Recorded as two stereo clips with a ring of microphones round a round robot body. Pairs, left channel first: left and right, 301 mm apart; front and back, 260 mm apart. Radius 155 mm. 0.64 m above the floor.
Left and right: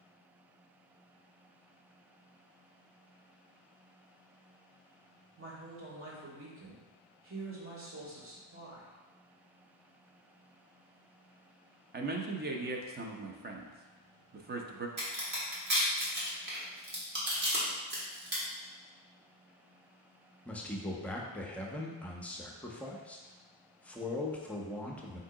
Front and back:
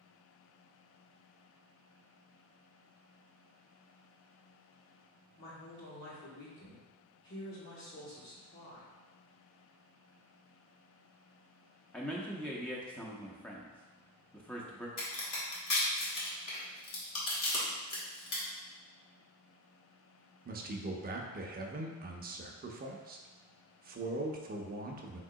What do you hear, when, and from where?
5.4 s a woman speaking: 45° right, 1.5 m
11.9 s a man speaking: 80° right, 0.5 m
15.0 s a crack: 35° right, 1.4 m
20.4 s a man speaking: 170° left, 0.5 m